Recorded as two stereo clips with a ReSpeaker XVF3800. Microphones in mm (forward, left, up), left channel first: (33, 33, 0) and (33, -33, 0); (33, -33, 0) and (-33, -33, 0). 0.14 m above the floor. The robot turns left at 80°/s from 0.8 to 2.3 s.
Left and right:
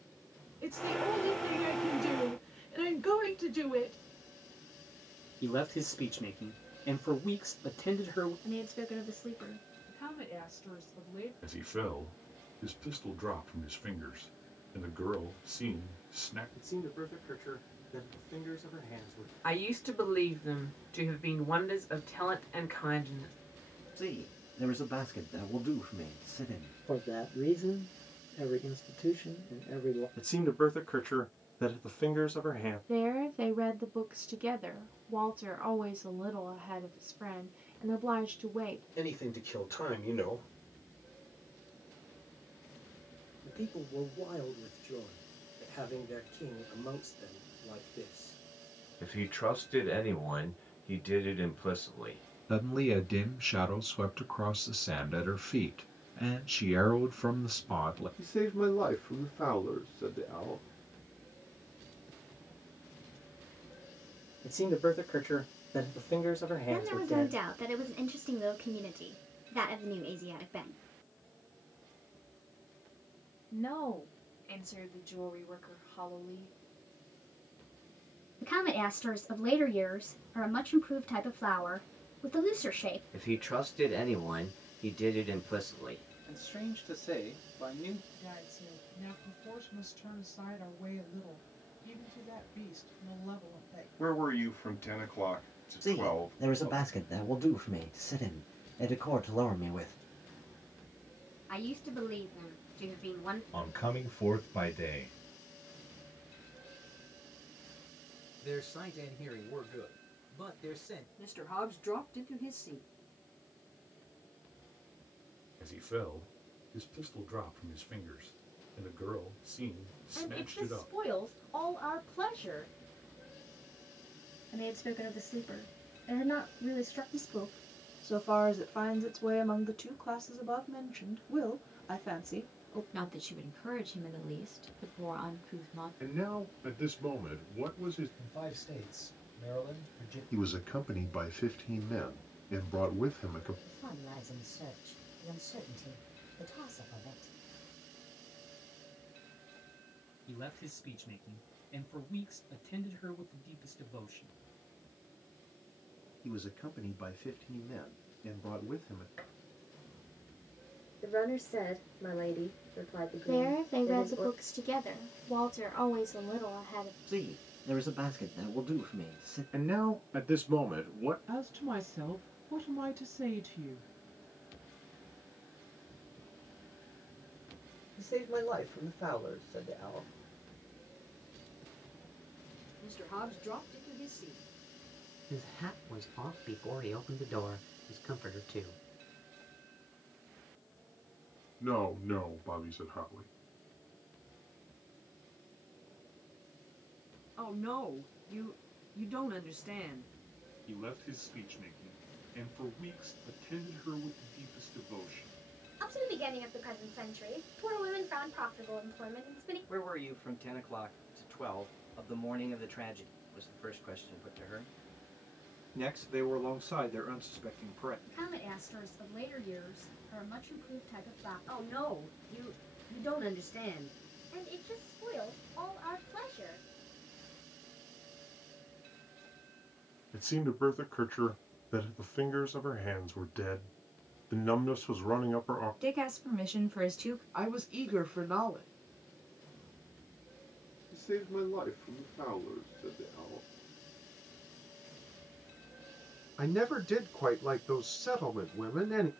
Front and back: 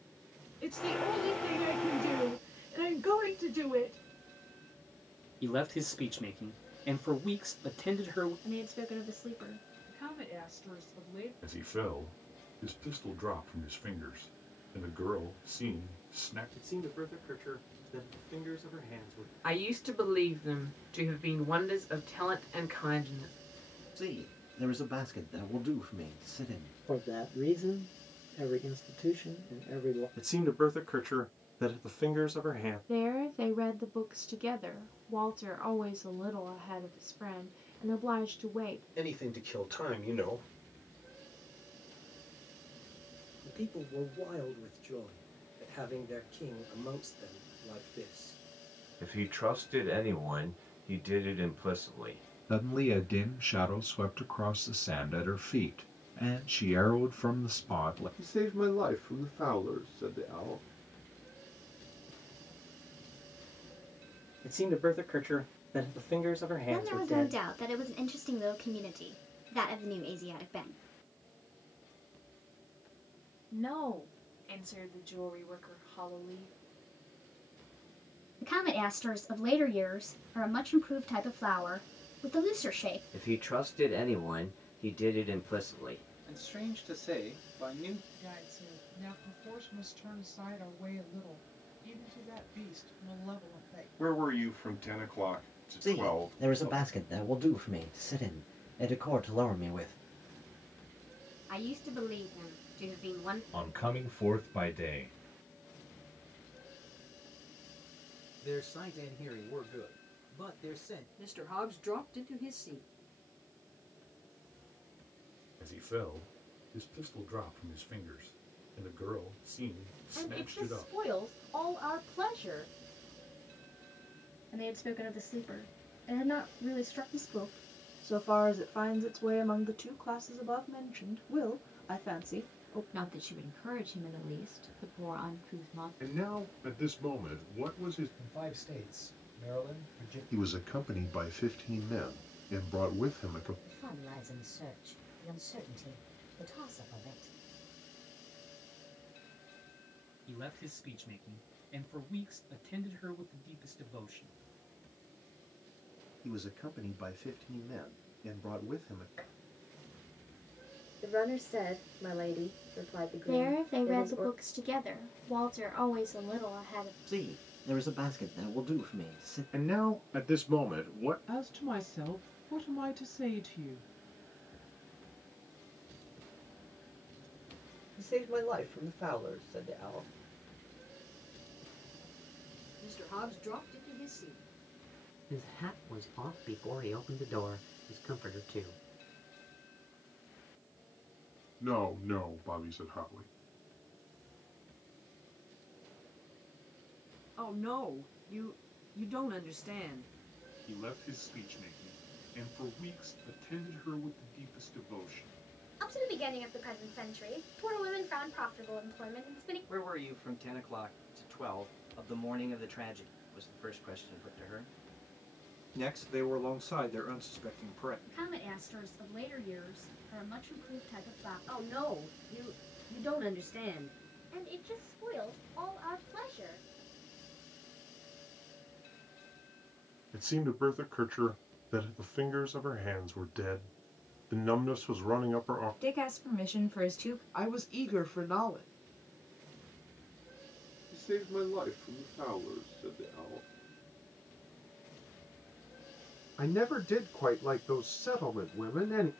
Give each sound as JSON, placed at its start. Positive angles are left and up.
{"t": 0.6, "sound": "a woman speaking", "azimuth_deg": -70, "distance_m": 1.4}
{"t": 5.4, "sound": "a man speaking", "azimuth_deg": 90, "distance_m": 1.5}
{"t": 8.4, "sound": "a woman speaking", "azimuth_deg": 135, "distance_m": 1.1}
{"t": 9.9, "sound": "a woman speaking", "azimuth_deg": 95, "distance_m": 2.5}
{"t": 11.4, "sound": "a man speaking", "azimuth_deg": -150, "distance_m": 1.8}
{"t": 16.6, "sound": "a man speaking", "azimuth_deg": 75, "distance_m": 2.0}
{"t": 19.4, "sound": "a woman speaking", "azimuth_deg": 110, "distance_m": 1.9}
{"t": 24.0, "sound": "a man speaking", "azimuth_deg": 105, "distance_m": 1.3}
{"t": 26.9, "sound": "a man speaking", "azimuth_deg": 55, "distance_m": 1.8}
{"t": 30.2, "sound": "a man speaking", "azimuth_deg": 115, "distance_m": 1.1}
{"t": 32.9, "sound": "a woman speaking", "azimuth_deg": -130, "distance_m": 1.2}
{"t": 39.0, "sound": "a man speaking", "azimuth_deg": 65, "distance_m": 2.0}
{"t": 43.4, "sound": "a man speaking", "azimuth_deg": 90, "distance_m": 2.0}
{"t": 49.0, "sound": "a man speaking", "azimuth_deg": 140, "distance_m": 1.3}
{"t": 52.5, "sound": "a man speaking", "azimuth_deg": 0, "distance_m": 1.6}
{"t": 58.2, "sound": "a man speaking", "azimuth_deg": 65, "distance_m": 1.2}
{"t": 64.4, "sound": "a man speaking", "azimuth_deg": 105, "distance_m": 2.0}
{"t": 66.7, "sound": "a woman speaking", "azimuth_deg": -95, "distance_m": 1.5}
{"t": 73.5, "sound": "a woman speaking", "azimuth_deg": 70, "distance_m": 1.9}
{"t": 78.4, "sound": "a woman speaking", "azimuth_deg": 70, "distance_m": 1.2}
{"t": 83.1, "sound": "a man speaking", "azimuth_deg": 20, "distance_m": 1.4}
{"t": 86.3, "sound": "a man speaking", "azimuth_deg": 85, "distance_m": 1.8}
{"t": 88.1, "sound": "a woman speaking", "azimuth_deg": 100, "distance_m": 2.5}
{"t": 94.0, "sound": "a man speaking", "azimuth_deg": 60, "distance_m": 2.0}
{"t": 95.8, "sound": "a man speaking", "azimuth_deg": 65, "distance_m": 2.5}
{"t": 101.5, "sound": "a woman speaking", "azimuth_deg": 115, "distance_m": 1.3}
{"t": 103.5, "sound": "a man speaking", "azimuth_deg": 50, "distance_m": 2.5}
{"t": 108.4, "sound": "a man speaking", "azimuth_deg": 20, "distance_m": 1.3}
{"t": 111.2, "sound": "a woman speaking", "azimuth_deg": 115, "distance_m": 1.4}
{"t": 115.6, "sound": "a man speaking", "azimuth_deg": -150, "distance_m": 1.9}
{"t": 120.2, "sound": "a woman speaking", "azimuth_deg": 130, "distance_m": 1.2}
{"t": 124.5, "sound": "a woman speaking", "azimuth_deg": 60, "distance_m": 2.5}
{"t": 127.1, "sound": "a woman speaking", "azimuth_deg": 25, "distance_m": 1.1}
{"t": 132.9, "sound": "a woman speaking", "azimuth_deg": -170, "distance_m": 1.1}
{"t": 136.0, "sound": "a man speaking", "azimuth_deg": -125, "distance_m": 1.9}
{"t": 138.2, "sound": "a man speaking", "azimuth_deg": 95, "distance_m": 2.5}
{"t": 140.3, "sound": "a man speaking", "azimuth_deg": 60, "distance_m": 1.1}
{"t": 143.7, "sound": "a woman speaking", "azimuth_deg": 100, "distance_m": 2.5}
{"t": 150.3, "sound": "a man speaking", "azimuth_deg": 105, "distance_m": 2.5}
{"t": 156.2, "sound": "a man speaking", "azimuth_deg": 75, "distance_m": 1.1}
{"t": 159.2, "sound": "a gunshot", "azimuth_deg": 35, "distance_m": 1.4}
{"t": 161.0, "sound": "a woman speaking", "azimuth_deg": 85, "distance_m": 2.5}
{"t": 163.3, "sound": "a woman speaking", "azimuth_deg": 105, "distance_m": 2.0}
{"t": 167.1, "sound": "a man speaking", "azimuth_deg": -115, "distance_m": 1.1}
{"t": 169.5, "sound": "a man speaking", "azimuth_deg": -120, "distance_m": 1.2}
{"t": 171.3, "sound": "a woman speaking", "azimuth_deg": -80, "distance_m": 1.9}
{"t": 178.0, "sound": "a man speaking", "azimuth_deg": 95, "distance_m": 2.0}
{"t": 182.8, "sound": "a woman speaking", "azimuth_deg": 50, "distance_m": 1.4}
{"t": 185.3, "sound": "a man speaking", "azimuth_deg": 20, "distance_m": 1.2}
{"t": 191.6, "sound": "a man speaking", "azimuth_deg": 70, "distance_m": 1.2}
{"t": 197.4, "sound": "a woman speaking", "azimuth_deg": -125, "distance_m": 1.1}
{"t": 200.7, "sound": "a man speaking", "azimuth_deg": -50, "distance_m": 1.8}
{"t": 205.8, "sound": "a woman speaking", "azimuth_deg": -80, "distance_m": 1.8}
{"t": 209.7, "sound": "a man speaking", "azimuth_deg": 65, "distance_m": 1.4}
{"t": 215.8, "sound": "a man speaking", "azimuth_deg": -75, "distance_m": 1.4}
{"t": 218.1, "sound": "a woman speaking", "azimuth_deg": 75, "distance_m": 2.5}
{"t": 221.5, "sound": "a woman speaking", "azimuth_deg": 125, "distance_m": 1.6}
{"t": 224.3, "sound": "a woman speaking", "azimuth_deg": 135, "distance_m": 1.3}
{"t": 230.1, "sound": "a man speaking", "azimuth_deg": 125, "distance_m": 1.2}
{"t": 235.8, "sound": "a woman speaking", "azimuth_deg": -30, "distance_m": 1.1}
{"t": 237.3, "sound": "a woman speaking", "azimuth_deg": -60, "distance_m": 1.1}
{"t": 240.9, "sound": "a man speaking", "azimuth_deg": 75, "distance_m": 2.0}
{"t": 246.4, "sound": "a man speaking", "azimuth_deg": 5, "distance_m": 1.2}